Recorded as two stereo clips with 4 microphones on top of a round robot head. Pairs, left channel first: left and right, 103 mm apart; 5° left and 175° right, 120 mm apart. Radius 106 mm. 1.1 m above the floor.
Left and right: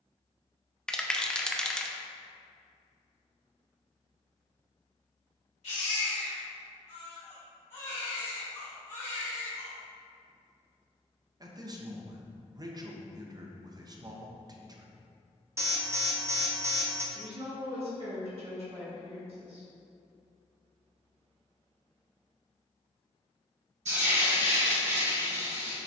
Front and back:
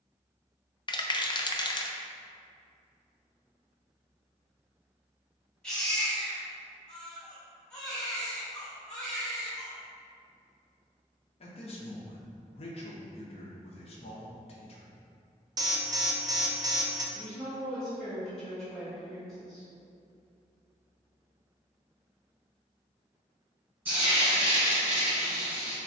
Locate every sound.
0.9 s a rattle: 10° left, 0.5 m
5.6 s a baby crying: 85° left, 1.5 m
11.4 s a man speaking: 35° right, 0.6 m
15.6 s an alarm: 140° right, 0.7 m
17.1 s a woman speaking: 80° right, 1.6 m
23.9 s frying: 100° right, 1.9 m